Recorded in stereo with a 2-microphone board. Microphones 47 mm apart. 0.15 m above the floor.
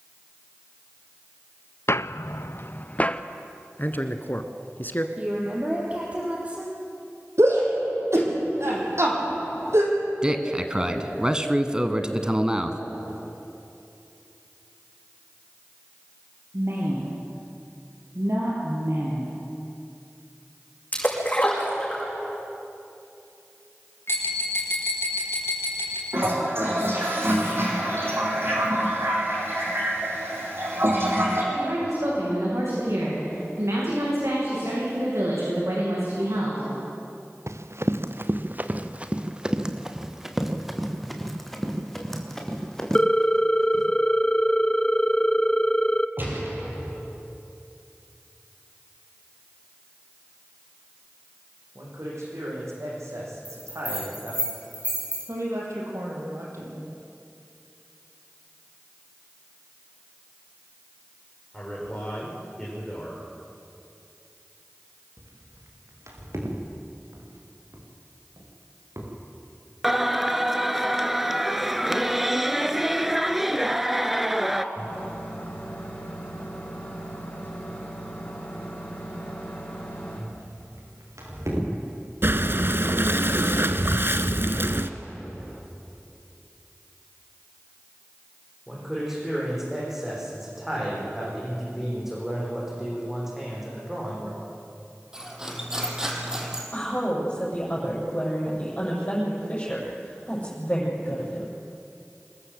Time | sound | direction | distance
1.9 | footsteps | 60° left (ahead or behind) | 0.8 m
3.8 | a man speaking | 40° left (ahead or behind) | 1.5 m
5.2 | a woman speaking | 25° right (ahead or behind) | 4 m
7.4 | a shout | 65° right (ahead or behind) | 6.5 m
10.2 | a man speaking | 15° right (ahead or behind) | 1.3 m
16.5 | a woman speaking | 65° right (ahead or behind) | 4.5 m
20.9 | a splash | 35° left (ahead or behind) | 6 m
24.1 | tapping | 50° left (ahead or behind) | 9 m
26.1 | a toilet flushing | 50° right (ahead or behind) | 5.5 m
31.5 | a woman speaking | 80° right | 9.5 m
37.5 | running footsteps | 75° right (ahead or behind) | 1.3 m
43.0 | a ringtone | 15° left (ahead or behind) | 0.6 m
46.2 | a gunshot | 45° right (ahead or behind) | 4.5 m
51.8 | a man speaking | 80° right | 8.5 m
53.5 | a bell | 35° right (ahead or behind) | 8.5 m
55.3 | a woman speaking | 75° right (ahead or behind) | 5.5 m
61.5 | a man speaking | 10° left (ahead or behind) | 8.5 m
65.2 | footsteps | 85° right | 5 m
69.8 | singing | 5° right (ahead or behind) | 0.8 m
74.8 | a microwave | 40° left (ahead or behind) | 7.5 m
80.3 | footsteps | 85° right | 9.5 m
82.2 | breathing | 55° right (ahead or behind) | 0.8 m
88.7 | a man speaking | 10° right (ahead or behind) | 9.5 m
95.1 | cutlery clinking | 10° right (ahead or behind) | 3.5 m
96.7 | a woman speaking | 30° left (ahead or behind) | 7 m